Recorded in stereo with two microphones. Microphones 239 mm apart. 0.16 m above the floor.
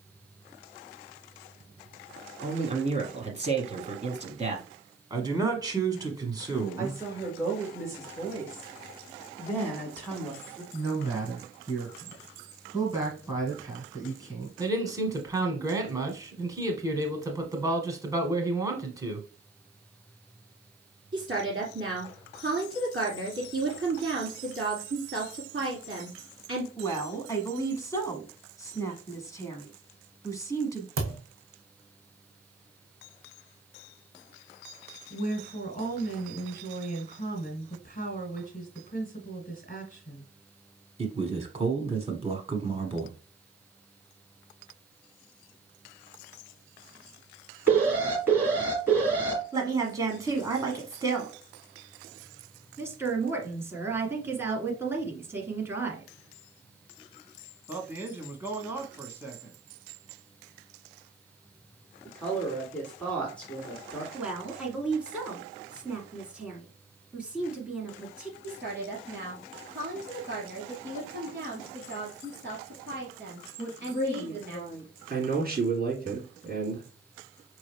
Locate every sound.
2.4 s a man speaking: 30° right (ahead or behind), 1.2 m
5.1 s a man speaking: 15° right (ahead or behind), 1.2 m
6.8 s a woman speaking: 10° right (ahead or behind), 3 m
9.4 s a woman speaking: 5° left (ahead or behind), 1.6 m
10.7 s a man speaking: 15° right (ahead or behind), 1.5 m
14.6 s a man speaking: 15° right (ahead or behind), 1.1 m
21.1 s a woman speaking: 55° right (ahead or behind), 2 m
26.8 s a woman speaking: 15° left (ahead or behind), 1.1 m
31.0 s a thud: 65° right (ahead or behind), 1.5 m
35.1 s a woman speaking: 35° left (ahead or behind), 1.5 m
41.0 s a man speaking: 25° right (ahead or behind), 1.1 m
47.7 s an alarm: 5° right (ahead or behind), 3 m
49.5 s a woman speaking: 15° right (ahead or behind), 1.1 m
52.8 s a woman speaking: 10° right (ahead or behind), 1.7 m
57.7 s a man speaking: 10° right (ahead or behind), 1.1 m
62.0 s a woman speaking: 5° left (ahead or behind), 1.8 m
64.1 s a woman speaking: 5° right (ahead or behind), 1.7 m
68.4 s a woman speaking: 50° right (ahead or behind), 2.5 m
73.6 s a woman speaking: 10° right (ahead or behind), 3 m
75.1 s a man speaking: 40° right (ahead or behind), 2.5 m